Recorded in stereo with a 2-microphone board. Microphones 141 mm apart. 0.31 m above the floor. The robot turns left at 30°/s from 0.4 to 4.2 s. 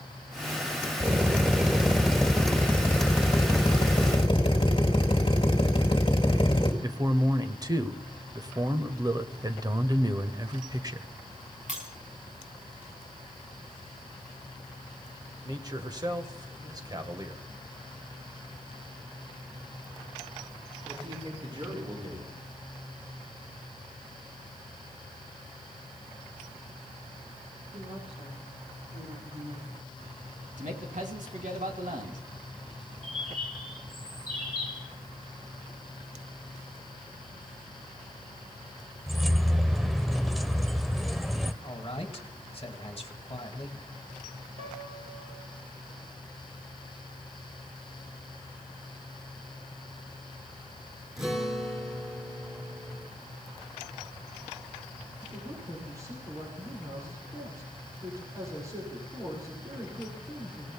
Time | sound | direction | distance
1.0 | a drill | 145° right | 2 m
6.8 | a man speaking | 30° right (ahead or behind) | 0.9 m
11.7 | breaking glass | 55° right (ahead or behind) | 5 m
15.4 | a man speaking | 30° right (ahead or behind) | 1.4 m
20.9 | a man speaking | 35° right (ahead or behind) | 5.5 m
27.7 | a woman speaking | 50° right (ahead or behind) | 4 m
30.6 | a man speaking | 65° right (ahead or behind) | 3 m
33.0 | a bird | 50° right (ahead or behind) | 4 m
39.1 | keys jangling | centre (ahead or behind) | 0.6 m
41.6 | a man speaking | 45° left (ahead or behind) | 2.0 m
44.6 | a piano | 60° right (ahead or behind) | 8 m
51.2 | a guitar | 5° right (ahead or behind) | 2.5 m
55.2 | a man speaking | 25° right (ahead or behind) | 6 m